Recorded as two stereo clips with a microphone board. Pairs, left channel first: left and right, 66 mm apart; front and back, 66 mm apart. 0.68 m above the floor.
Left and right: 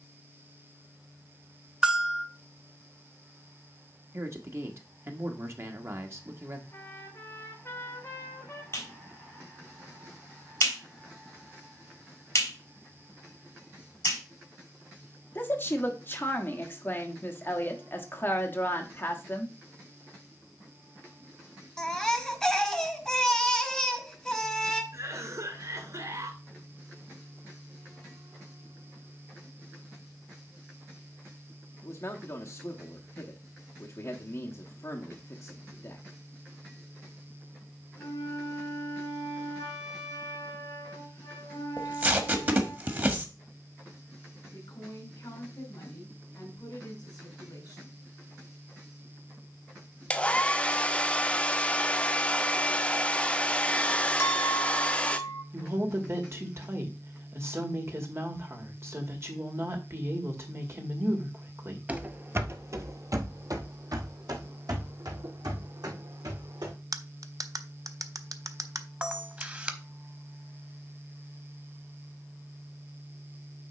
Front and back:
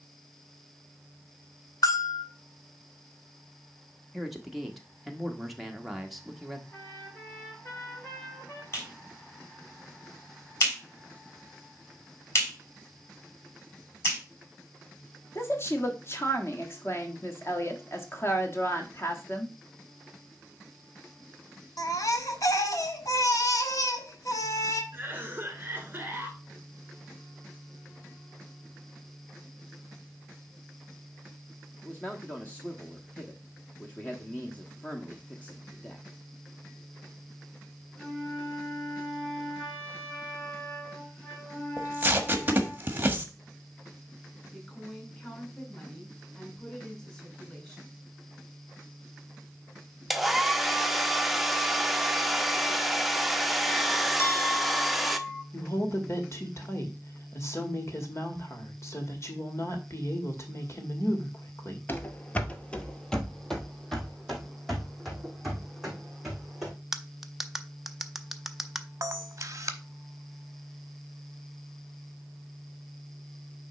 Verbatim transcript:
Carriage at the gate, and Mortimer's man arrives, looking rather... "Doesn't she look charming?" exclaimed Miss Elliot as Clara Durrant passed them. It was mounted on a swivel or pivot, which we had the means of firmly fixing to the deck. They coined counterfeit money and put it into circulation. You hold the bit too tight, and so make his mouth hard, so that you will not be able to make him maneuver quickly.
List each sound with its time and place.
1.8 s a bell: 10° right, 2 m
4.1 s a man speaking: 95° right, 1.2 m
6.7 s a trumpet: 40° left, 4 m
8.7 s a clap: 45° left, 4.5 m
15.3 s a woman speaking: 40° left, 1.6 m
21.8 s a baby crying: 10° left, 1.1 m
24.9 s a cough: 120° right, 3 m
31.8 s a man speaking: 60° left, 0.9 m
38.0 s a flute: 65° left, 5 m
41.8 s tape being pulled: 135° right, 1.3 m
44.5 s a woman speaking: 70° left, 4.5 m
50.1 s a hair dryer: 100° left, 0.6 m
54.2 s a clink: 50° left, 1.9 m
55.5 s a woman speaking: 45° right, 2.0 m
61.9 s running footsteps: 35° right, 0.8 m; by 66.7 s 95° right, 3 m
66.9 s cutlery clinking: 95° right, 0.6 m
69.0 s a camera shutter: 155° right, 0.9 m